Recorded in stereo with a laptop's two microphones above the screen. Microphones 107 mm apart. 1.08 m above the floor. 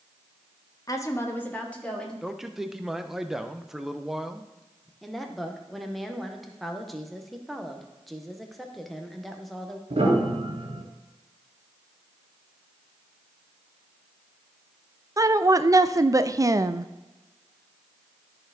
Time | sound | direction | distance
0.9 | a woman speaking | 35° left (ahead or behind) | 1.2 m
2.2 | a man speaking | 5° right (ahead or behind) | 0.5 m
5.0 | a woman speaking | centre (ahead or behind) | 0.8 m
9.9 | a piano | 60° right (ahead or behind) | 2.5 m
15.2 | a woman speaking | 30° right (ahead or behind) | 0.5 m